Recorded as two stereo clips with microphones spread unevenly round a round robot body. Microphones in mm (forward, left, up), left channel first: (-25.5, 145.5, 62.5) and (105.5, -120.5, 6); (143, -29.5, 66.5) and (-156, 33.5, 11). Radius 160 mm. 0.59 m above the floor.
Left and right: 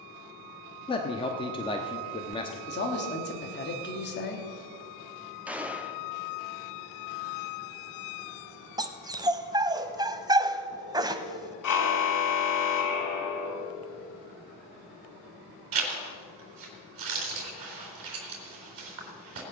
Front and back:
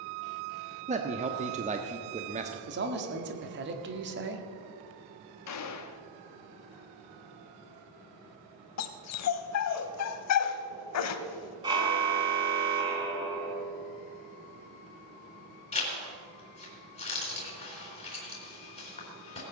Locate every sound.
0.9 s a man speaking: 165° right, 0.9 m
2.7 s a man speaking: 170° left, 1.6 m
5.5 s a gunshot: 10° left, 0.9 m
8.8 s a dog barking: 20° left, 0.7 m
11.6 s a car horn: 90° left, 3 m
15.7 s a zipper: 85° right, 3.5 m